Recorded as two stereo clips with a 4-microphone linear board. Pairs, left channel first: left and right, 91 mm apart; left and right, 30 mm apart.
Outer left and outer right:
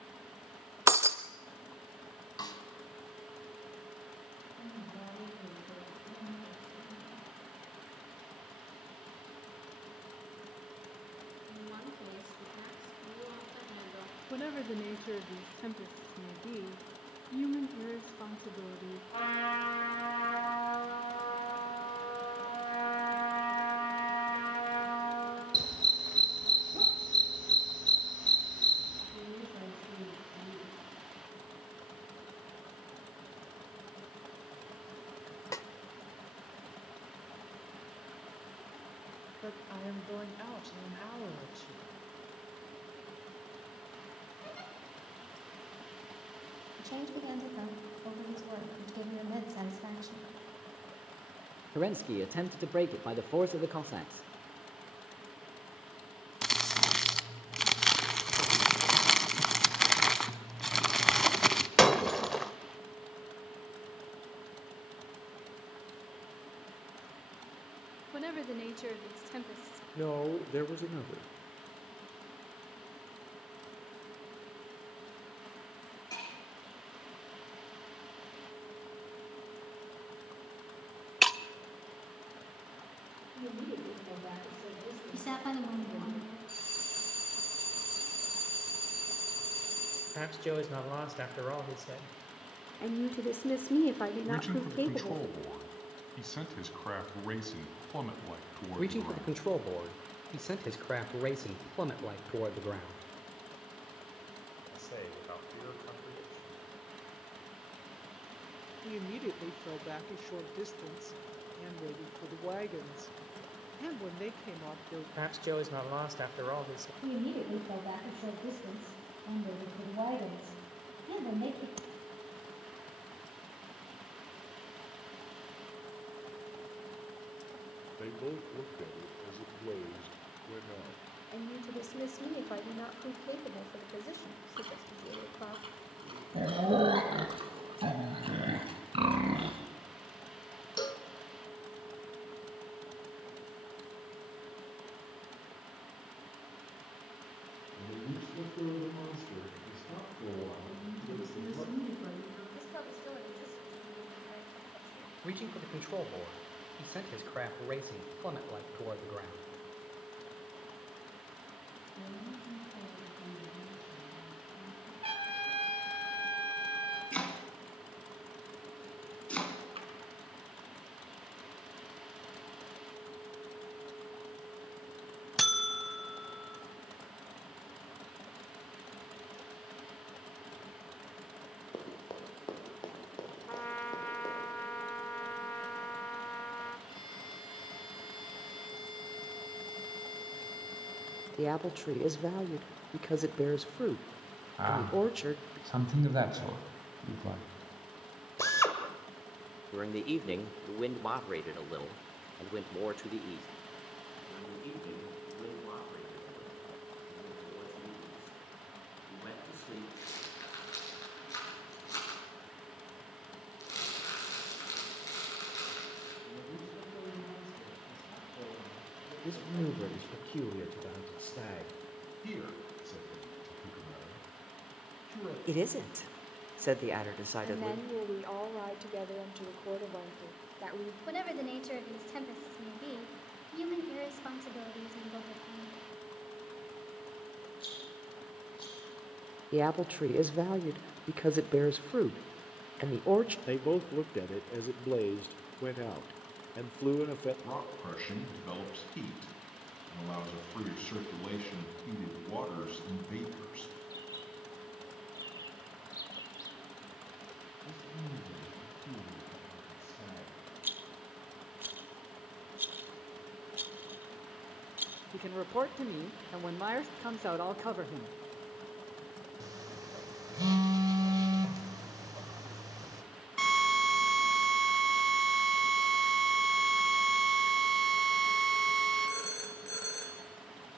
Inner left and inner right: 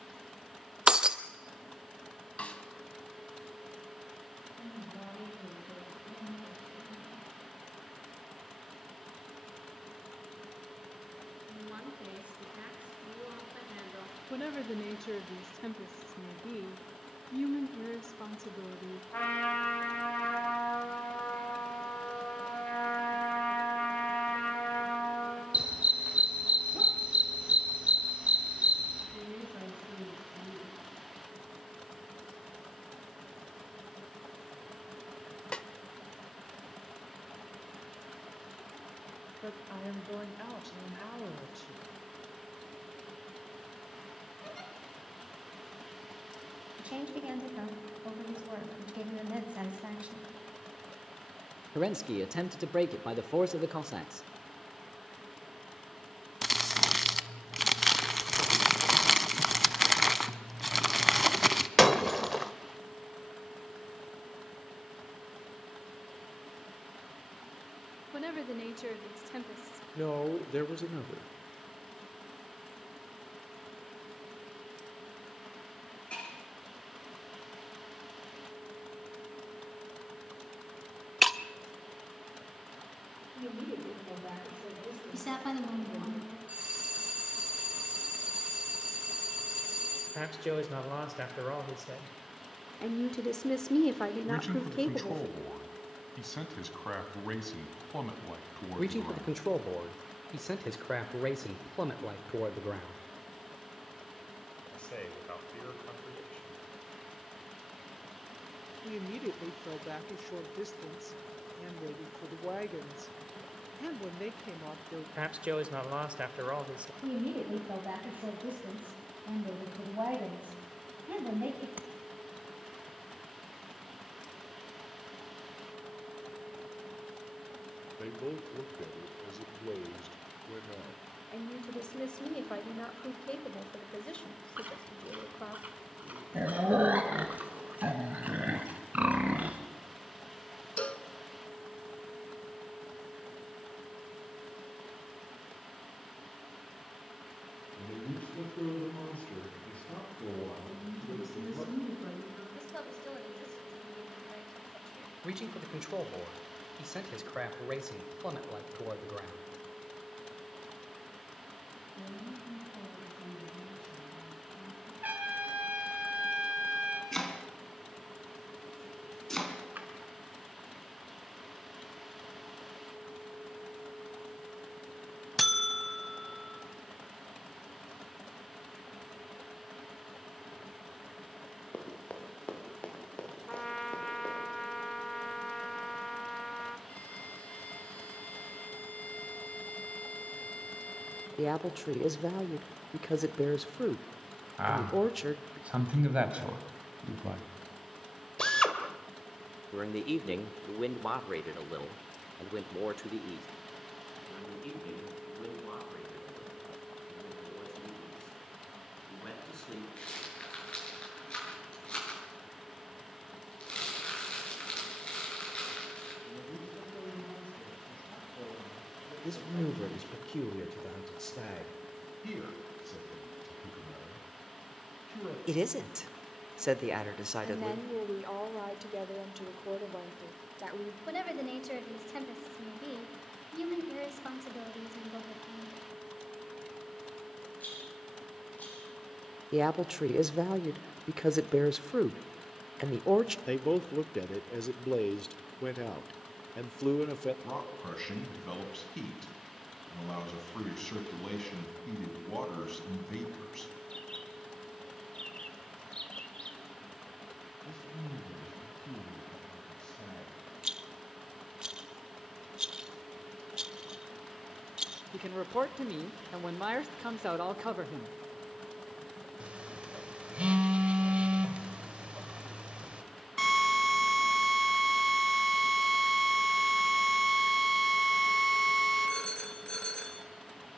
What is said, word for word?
Whatever the nature of these tempests may be, human irresponsibility But I am going out in an hour or two. James began to count over his work and gave him immense satisfaction. Kerensky attempted to break it by the force of the Cossacks. Whatever the nature of these tempests... No, there was another. He sat by the moon and wondered. Perhaps Joe is not lost after all, he said. And you to dismiss me if I did not Reaching prove capable. Reaching for the control board, he sent his craft racing plummet-like toward Reaching the ground. for the control board, he sent his craft racing plummet-like toward the ground. Say, without fear of contradiction. He immediately fell back a short distance and waited for the wagons. And when they came up, the... Perhaps Joe is not lost after all, he said. He immediately fell back a short distance and waited for the wagons. And when they came... They both looked at it as it blazed, went out. And you to dismiss me if I do not prove capable for the position, suggested Julia Cloud. Reaching for the control board, he sent his craft racing plummet-like toward the ground. The apple tree is valued because it bears fruit, ah, and the orchard... Something of that sort, replied. During the evening, the wind moderated a little and went more to the east. During the evening, the wind moderated a little and went more to the east. He went to sleep. This maneuver is peculiar to the hunted stag. Here, said he to Cucumber. It isn't, said the adder decidedly. And then will we all ride together unto a court of Arthur, that we... Whatever the nature of these tempests may be, human irresponsibility is mingled with them. The apple tree is valued because it bears fruit, and the orchard... They both looked at it as it blazed, went out, and flew in a fit. Rock crushing develops heat and allows a freer circulation of heated waters and vapors. He can report to me, and when Myers comes out, I'll cover him.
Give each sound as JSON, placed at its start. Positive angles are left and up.
{"t": 0.9, "sound": "breaking glass", "side_deg": -25, "distance_m": 1.2}
{"t": 2.4, "sound": "a snare drum", "side_deg": 45, "distance_m": 2.0}
{"t": 4.5, "sound": "a woman speaking", "side_deg": 55, "distance_m": 9.5}
{"t": 11.5, "sound": "a woman speaking", "side_deg": -50, "distance_m": 4.5}
{"t": 14.3, "sound": "a woman speaking", "side_deg": 15, "distance_m": 0.8}
{"t": 19.1, "sound": "a trumpet", "side_deg": 80, "distance_m": 9.5}
{"t": 25.5, "sound": "a dog barking", "side_deg": -45, "distance_m": 5.0}
{"t": 29.1, "sound": "a woman speaking", "side_deg": -60, "distance_m": 6.0}
{"t": 35.5, "sound": "a snare drum", "side_deg": 35, "distance_m": 0.8}
{"t": 39.4, "sound": "a woman speaking", "side_deg": 5, "distance_m": 1.5}
{"t": 44.4, "sound": "a giggle", "side_deg": 10, "distance_m": 3.5}
{"t": 46.8, "sound": "a woman speaking", "side_deg": -40, "distance_m": 3.0}
{"t": 51.8, "sound": "a man speaking", "side_deg": -20, "distance_m": 0.8}
{"t": 56.4, "sound": "crumpling", "side_deg": 5, "distance_m": 0.7}
{"t": 61.8, "sound": "breaking glass", "side_deg": 5, "distance_m": 1.0}
{"t": 68.1, "sound": "a woman speaking", "side_deg": -5, "distance_m": 1.0}
{"t": 70.0, "sound": "a man speaking", "side_deg": 25, "distance_m": 0.9}
{"t": 76.1, "sound": "breaking glass", "side_deg": 40, "distance_m": 10.0}
{"t": 81.2, "sound": "breaking glass", "side_deg": 0, "distance_m": 0.7}
{"t": 83.3, "sound": "a woman speaking", "side_deg": -45, "distance_m": 8.5}
{"t": 85.1, "sound": "a woman speaking", "side_deg": 10, "distance_m": 3.5}
{"t": 86.5, "sound": "a bell", "side_deg": -60, "distance_m": 6.5}
{"t": 90.1, "sound": "a man speaking", "side_deg": 0, "distance_m": 1.6}
{"t": 92.8, "sound": "a woman speaking", "side_deg": 20, "distance_m": 1.0}
{"t": 94.3, "sound": "a man speaking", "side_deg": 5, "distance_m": 2.5}
{"t": 98.8, "sound": "a man speaking", "side_deg": 5, "distance_m": 1.0}
{"t": 104.7, "sound": "a man speaking", "side_deg": 40, "distance_m": 2.0}
{"t": 108.8, "sound": "a woman speaking", "side_deg": 5, "distance_m": 0.8}
{"t": 115.2, "sound": "a man speaking", "side_deg": -40, "distance_m": 1.2}
{"t": 117.0, "sound": "a woman speaking", "side_deg": -65, "distance_m": 2.5}
{"t": 121.8, "sound": "tapping", "side_deg": -85, "distance_m": 0.7}
{"t": 128.0, "sound": "a man speaking", "side_deg": 15, "distance_m": 1.3}
{"t": 131.3, "sound": "a woman speaking", "side_deg": 35, "distance_m": 1.7}
{"t": 134.6, "sound": "chewing", "side_deg": -65, "distance_m": 2.5}
{"t": 140.8, "sound": "a cowbell", "side_deg": 45, "distance_m": 1.0}
{"t": 147.8, "sound": "a man speaking", "side_deg": 55, "distance_m": 8.5}
{"t": 150.6, "sound": "a woman speaking", "side_deg": 0, "distance_m": 6.0}
{"t": 152.5, "sound": "a woman speaking", "side_deg": 25, "distance_m": 3.5}
{"t": 155.2, "sound": "a man speaking", "side_deg": -15, "distance_m": 2.0}
{"t": 162.0, "sound": "a woman speaking", "side_deg": 45, "distance_m": 3.0}
{"t": 165.0, "sound": "a trumpet", "side_deg": -85, "distance_m": 5.0}
{"t": 167.1, "sound": "chopping", "side_deg": 15, "distance_m": 3.5}
{"t": 169.8, "sound": "a drawer", "side_deg": -80, "distance_m": 2.5}
{"t": 175.4, "sound": "a buzzer", "side_deg": 0, "distance_m": 1.0}
{"t": 181.7, "sound": "running footsteps", "side_deg": 55, "distance_m": 4.5}
{"t": 183.5, "sound": "a trumpet", "side_deg": 25, "distance_m": 1.2}
{"t": 186.9, "sound": "a violin", "side_deg": 55, "distance_m": 1.7}
{"t": 191.4, "sound": "a woman speaking", "side_deg": -5, "distance_m": 0.7}
{"t": 194.6, "sound": "a man speaking", "side_deg": -45, "distance_m": 2.5}
{"t": 198.4, "sound": "a drill", "side_deg": 30, "distance_m": 2.0}
{"t": 199.7, "sound": "a man speaking", "side_deg": 0, "distance_m": 0.8}
{"t": 204.3, "sound": "a man speaking", "side_deg": 25, "distance_m": 5.5}
{"t": 210.0, "sound": "a rattle", "side_deg": 35, "distance_m": 7.5}
{"t": 216.2, "sound": "a man speaking", "side_deg": 50, "distance_m": 9.5}
{"t": 219.2, "sound": "a man speaking", "side_deg": 15, "distance_m": 1.4}
{"t": 222.2, "sound": "a man speaking", "side_deg": 0, "distance_m": 2.5}
{"t": 225.5, "sound": "a man speaking", "side_deg": -20, "distance_m": 0.9}
{"t": 227.4, "sound": "a woman speaking", "side_deg": -10, "distance_m": 1.0}
{"t": 231.1, "sound": "a woman speaking", "side_deg": 5, "distance_m": 1.7}
{"t": 237.6, "sound": "a rattle", "side_deg": 65, "distance_m": 9.0}
{"t": 239.5, "sound": "a woman speaking", "side_deg": -15, "distance_m": 0.8}
{"t": 243.5, "sound": "a man speaking", "side_deg": 20, "distance_m": 0.7}
{"t": 247.4, "sound": "a man speaking", "side_deg": 15, "distance_m": 3.5}
{"t": 253.9, "sound": "a bird", "side_deg": 40, "distance_m": 1.8}
{"t": 257.6, "sound": "a man speaking", "side_deg": 30, "distance_m": 3.0}
{"t": 260.6, "sound": "a rattle", "side_deg": -20, "distance_m": 0.5}
{"t": 265.1, "sound": "a man speaking", "side_deg": -25, "distance_m": 0.8}
{"t": 269.4, "sound": "a phone buzzing", "side_deg": -40, "distance_m": 2.0}
{"t": 273.4, "sound": "a drill", "side_deg": 0, "distance_m": 3.0}
{"t": 279.1, "sound": "a phone ringing", "side_deg": 30, "distance_m": 3.5}